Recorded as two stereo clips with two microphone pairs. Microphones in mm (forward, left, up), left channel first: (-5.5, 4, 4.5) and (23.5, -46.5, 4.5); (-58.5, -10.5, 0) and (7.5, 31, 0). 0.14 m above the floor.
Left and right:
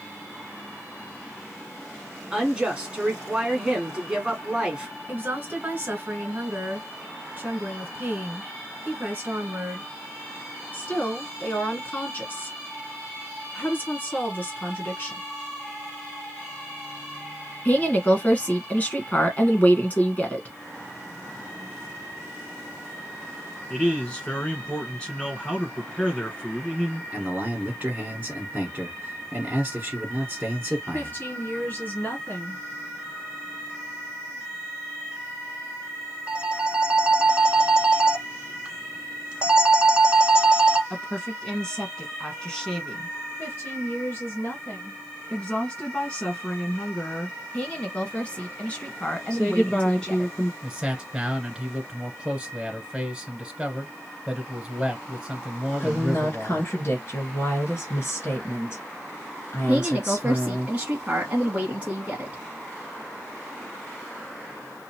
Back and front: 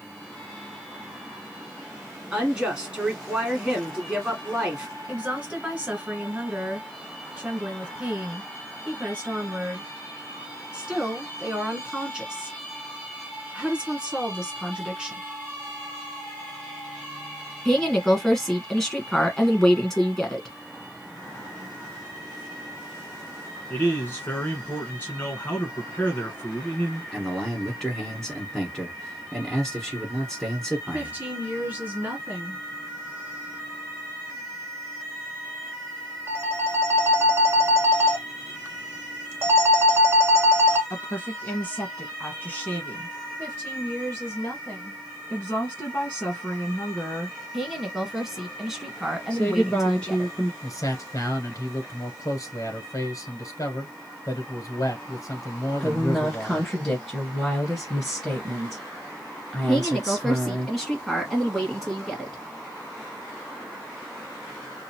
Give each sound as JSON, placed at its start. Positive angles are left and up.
{"t": 2.3, "sound": "a woman speaking", "azimuth_deg": -30, "distance_m": 1.6}
{"t": 5.1, "sound": "a woman speaking", "azimuth_deg": -35, "distance_m": 1.9}
{"t": 10.7, "sound": "a woman speaking", "azimuth_deg": 100, "distance_m": 1.6}
{"t": 17.6, "sound": "a woman speaking", "azimuth_deg": 135, "distance_m": 1.2}
{"t": 23.7, "sound": "a man speaking", "azimuth_deg": 175, "distance_m": 1.1}
{"t": 27.1, "sound": "a man speaking", "azimuth_deg": -60, "distance_m": 1.7}
{"t": 30.9, "sound": "a woman speaking", "azimuth_deg": 90, "distance_m": 2.0}
{"t": 36.3, "sound": "a phone ringing", "azimuth_deg": 0, "distance_m": 0.9}
{"t": 40.9, "sound": "a woman speaking", "azimuth_deg": -175, "distance_m": 1.2}
{"t": 43.4, "sound": "a woman speaking", "azimuth_deg": 160, "distance_m": 2.0}
{"t": 45.3, "sound": "a woman speaking", "azimuth_deg": 170, "distance_m": 1.3}
{"t": 47.5, "sound": "a woman speaking", "azimuth_deg": 110, "distance_m": 1.3}
{"t": 49.3, "sound": "a woman speaking", "azimuth_deg": 165, "distance_m": 1.4}
{"t": 50.6, "sound": "a man speaking", "azimuth_deg": -135, "distance_m": 1.9}
{"t": 55.8, "sound": "a woman speaking", "azimuth_deg": 130, "distance_m": 2.0}
{"t": 59.7, "sound": "a woman speaking", "azimuth_deg": -55, "distance_m": 1.1}